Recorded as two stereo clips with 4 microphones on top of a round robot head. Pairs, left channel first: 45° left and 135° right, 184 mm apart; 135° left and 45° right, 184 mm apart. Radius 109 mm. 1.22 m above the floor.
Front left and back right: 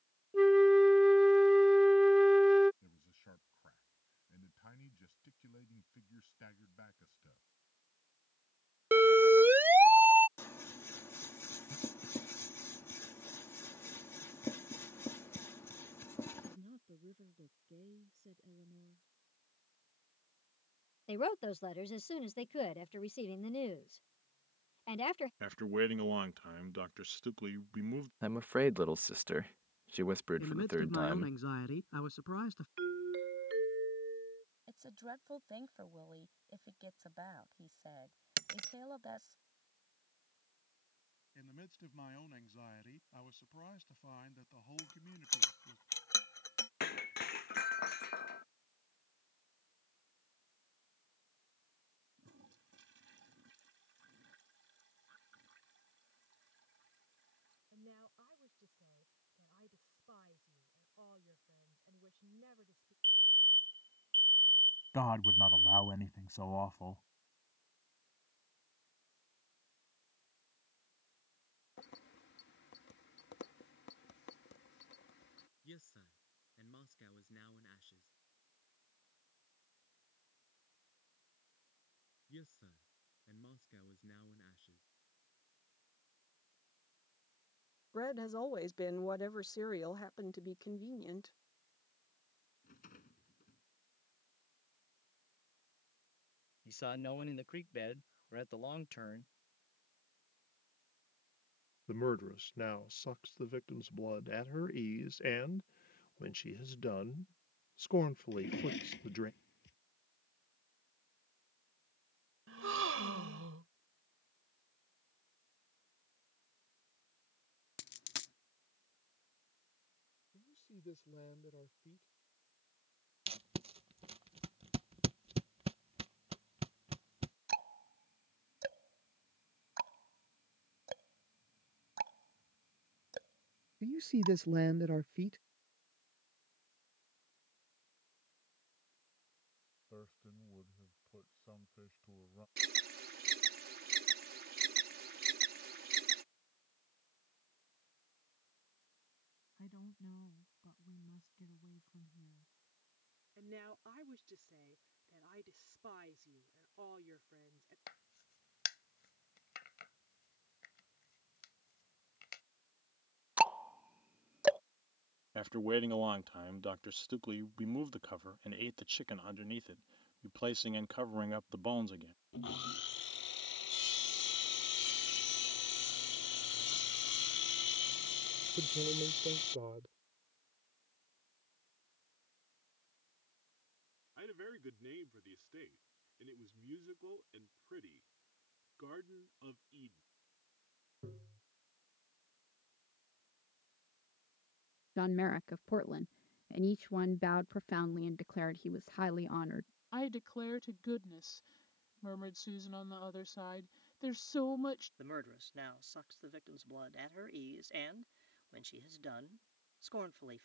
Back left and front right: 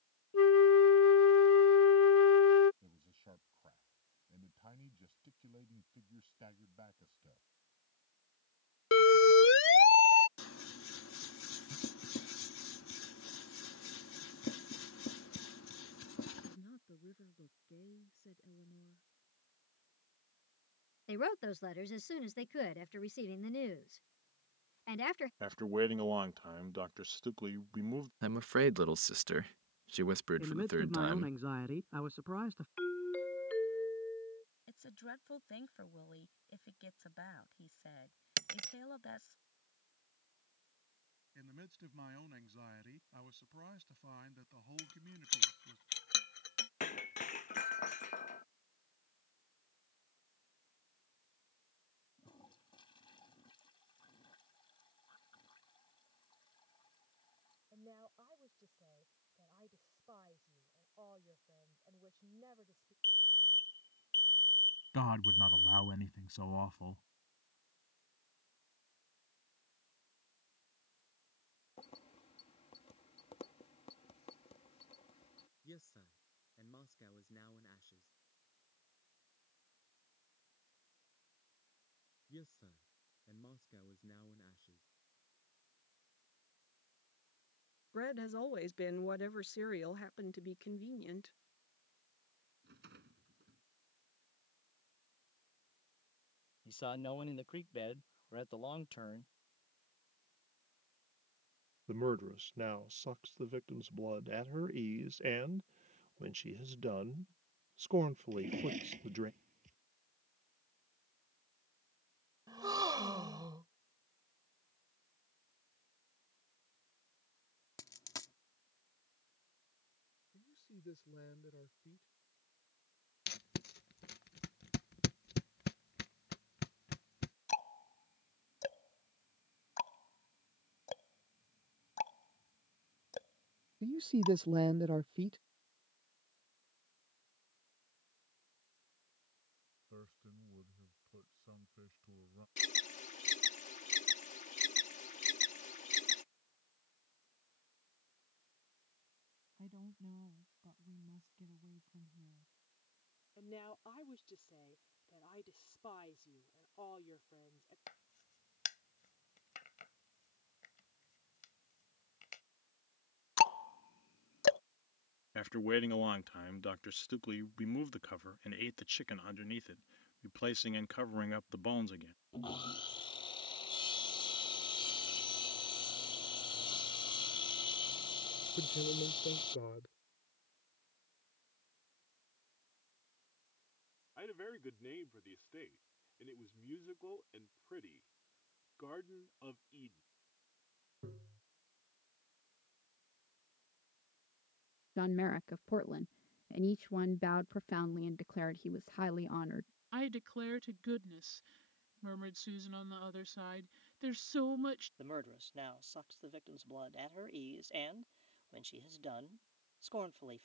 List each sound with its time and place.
0.3 s a flute: 140° left
2.8 s a man speaking: 20° left
8.9 s a siren: 145° left
10.4 s scissors: 120° left
16.4 s a woman speaking: 170° left
21.1 s a woman speaking: 105° left
25.4 s a man speaking: 115° right
28.2 s a man speaking: 55° right
30.4 s a man speaking: 35° left
32.8 s a doorbell: 145° right
34.7 s a woman speaking: 155° left
38.4 s breaking glass: 90° right
41.4 s a man speaking: 5° right
44.8 s a rattle: 120° left
46.8 s breaking glass: 80° left
52.2 s a toilet flushing: 160° right
57.7 s a woman speaking: 115° right
63.0 s a fire alarm: 160° left
64.9 s a man speaking: 120° left
71.8 s keys jangling: 75° left
75.6 s a man speaking: 60° left
82.3 s a man speaking: 65° left
87.9 s a woman speaking: 115° left
92.6 s a rattle: 5° right
96.7 s a man speaking: 75° left
101.9 s a man speaking: 5° left
108.3 s a drawer: 10° left
112.5 s a gasp: 115° right
117.8 s a dropped coin: 65° left
120.3 s a man speaking: 100° left
123.3 s tape being pulled: 165° left
127.5 s ticking: 175° right
133.8 s a man speaking: 105° right
139.9 s a man speaking: 40° right
142.6 s an alarm: 175° right
149.6 s a woman speaking: 15° left
153.4 s a woman speaking: 165° right
157.9 s a crack: 80° left
163.4 s ticking: 140° left
165.3 s a man speaking: 160° left
172.3 s sawing: 70° left
178.6 s a man speaking: 165° left
184.2 s a man speaking: 145° right
191.0 s tapping: 85° right
195.0 s a woman speaking: 85° left
199.9 s a woman speaking: 25° right
205.0 s a man speaking: 100° right